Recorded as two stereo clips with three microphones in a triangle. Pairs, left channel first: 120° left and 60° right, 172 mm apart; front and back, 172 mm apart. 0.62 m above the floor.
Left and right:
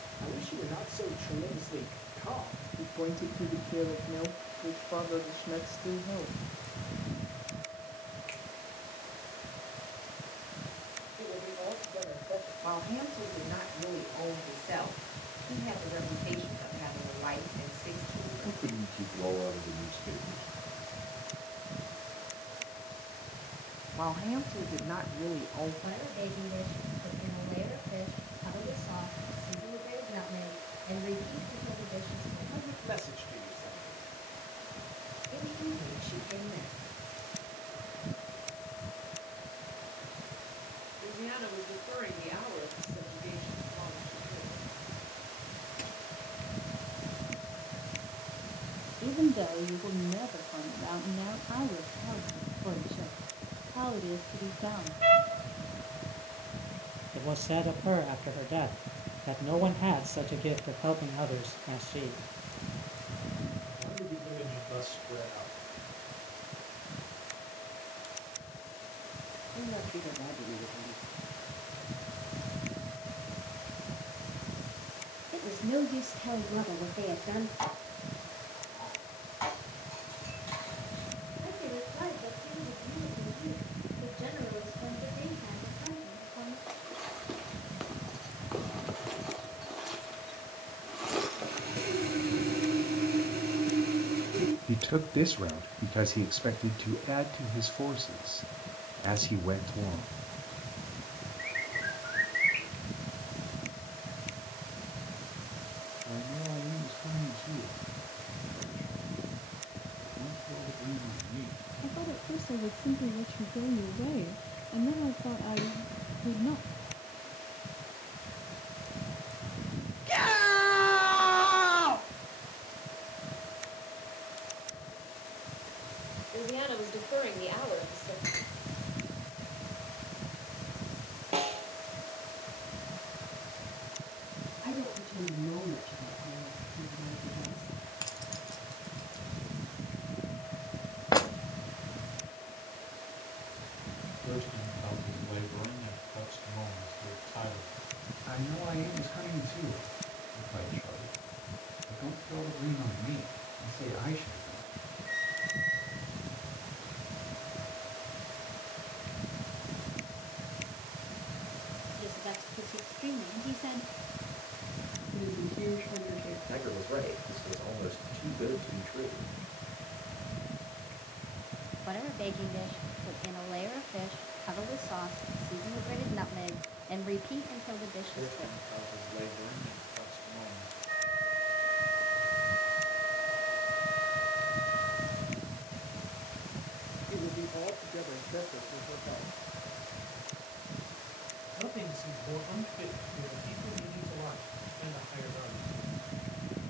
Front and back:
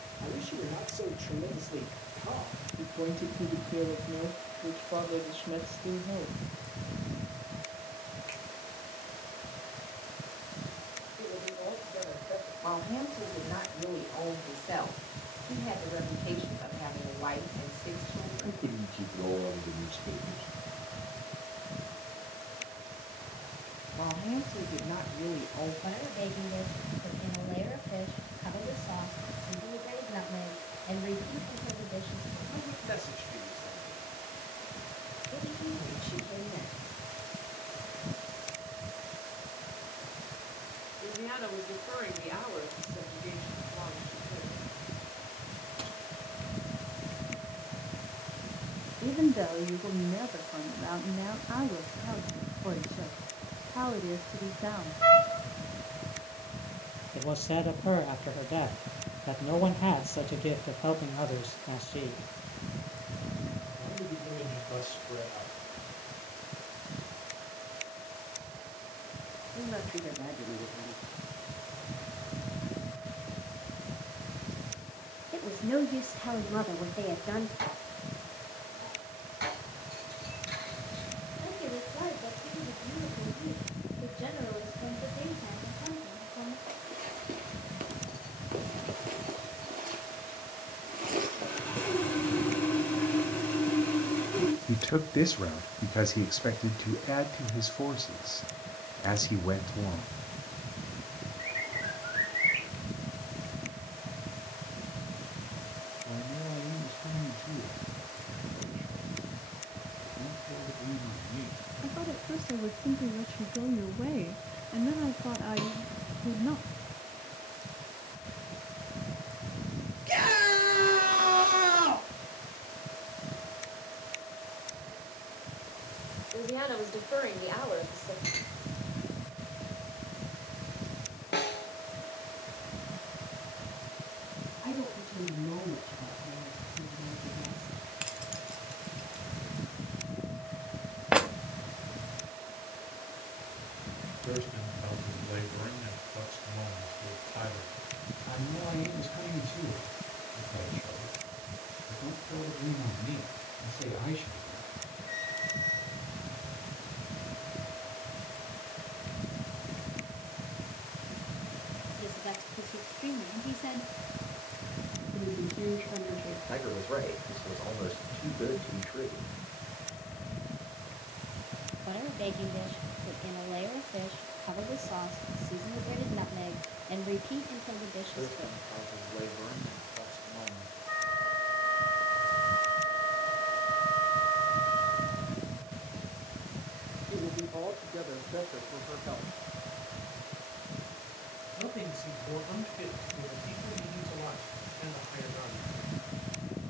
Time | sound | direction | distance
0.2 | a man speaking | 140° right | 2 m
2.8 | a woman speaking | 175° left | 1.0 m
8.3 | a finger snap | 70° right | 1.8 m
11.2 | a woman speaking | 15° right | 2.5 m
12.6 | a woman speaking | 60° right | 3 m
18.4 | a man speaking | 135° right | 1.8 m
23.9 | a woman speaking | 20° left | 0.9 m
25.8 | a woman speaking | 40° right | 3 m
32.5 | a man speaking | 10° right | 2.5 m
35.3 | a woman speaking | 60° right | 3 m
41.0 | a woman speaking | 80° right | 2.5 m
45.8 | a dropped coin | 130° left | 0.8 m
49.0 | a woman speaking | 110° right | 0.9 m
55.0 | a trumpet | 55° right | 0.6 m
57.1 | a man speaking | 30° right | 0.8 m
63.8 | a man speaking | 35° right | 2 m
69.5 | a man speaking | 105° left | 1.1 m
75.3 | a woman speaking | 80° right | 1.4 m
77.6 | dishes clattering | 165° right | 2.5 m
81.4 | a woman speaking | 55° right | 3 m
86.7 | dishes clattering | 150° right | 1.1 m
91.3 | sawing | 80° right | 1.2 m
94.7 | a man speaking | 40° right | 0.7 m
101.4 | a bird | 120° left | 2 m
106.0 | a man speaking | 15° right | 1.1 m
111.8 | a woman speaking | 100° left | 0.6 m
115.6 | a snare drum | 125° left | 0.8 m
120.1 | a scream | 160° right | 1.2 m
126.3 | a woman speaking | 70° left | 1.6 m
128.2 | a clink | 50° left | 1.1 m
131.3 | a snare drum | 5° right | 0.7 m
134.6 | a woman speaking | 65° right | 3.5 m
138.0 | keys jangling | 105° left | 0.6 m
144.2 | a man speaking | 170° left | 2.5 m
148.3 | a man speaking | 45° left | 1.9 m
155.1 | a squeak | 110° left | 1.3 m
162.0 | a woman speaking | 25° right | 1.1 m
165.1 | a woman speaking | 105° left | 1.4 m
166.5 | a man speaking | 80° right | 1.9 m
171.9 | a woman speaking | 140° right | 0.9 m
178.2 | a man speaking | 70° right | 2 m
180.9 | a flute | 105° left | 1.1 m
187.1 | a woman speaking | 115° left | 1.0 m
191.6 | a man speaking | 20° right | 3 m